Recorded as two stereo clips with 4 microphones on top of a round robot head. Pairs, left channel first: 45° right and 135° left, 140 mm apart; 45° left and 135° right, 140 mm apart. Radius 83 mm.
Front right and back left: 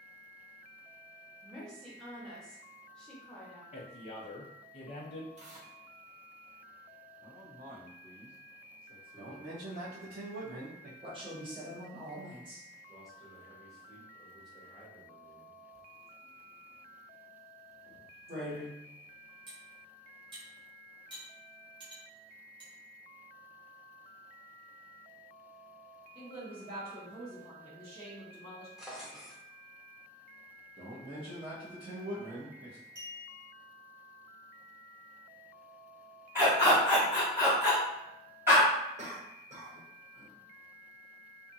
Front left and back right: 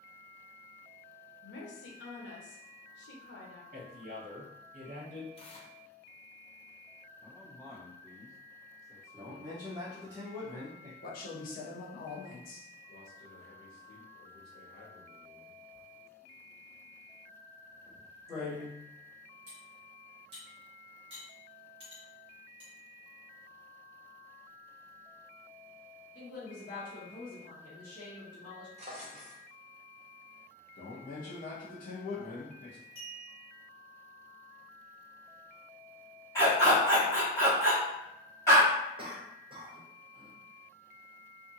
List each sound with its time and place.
1.4 s a woman speaking: 40° left, 0.8 m
3.7 s a man speaking: 95° right, 0.6 m
5.4 s tearing paper: 95° left, 0.7 m
7.2 s a man speaking: 115° left, 1.3 m
9.2 s a man speaking: 150° left, 0.8 m
11.0 s a woman speaking: 75° left, 0.9 m
12.9 s a man speaking: 45° left, 0.9 m
15.7 s writing: 135° left, 1.7 m
19.5 s cutlery clinking: straight behind, 1.0 m
26.1 s a woman speaking: 80° left, 1.2 m
28.8 s a drawer: 140° right, 0.5 m
30.8 s a man speaking: 80° left, 0.9 m
33.0 s a clink: 120° left, 2.0 m
36.4 s a dog barking: 85° left, 0.9 m
39.0 s a cough: 170° left, 1.1 m